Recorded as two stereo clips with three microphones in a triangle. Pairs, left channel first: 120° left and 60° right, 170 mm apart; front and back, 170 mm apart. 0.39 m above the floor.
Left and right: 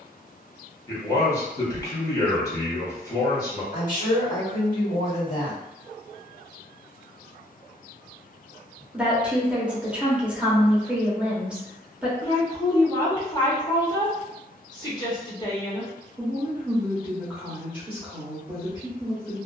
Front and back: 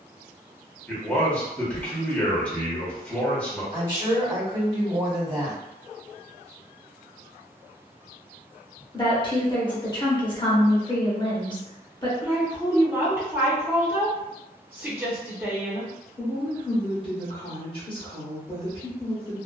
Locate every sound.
0.9 s a man speaking: 75° left, 1.1 m
3.7 s a woman speaking: 125° left, 1.7 m
8.9 s a woman speaking: 15° left, 0.9 m
12.2 s a woman speaking: 125° left, 0.9 m
16.2 s a woman speaking: 5° left, 0.9 m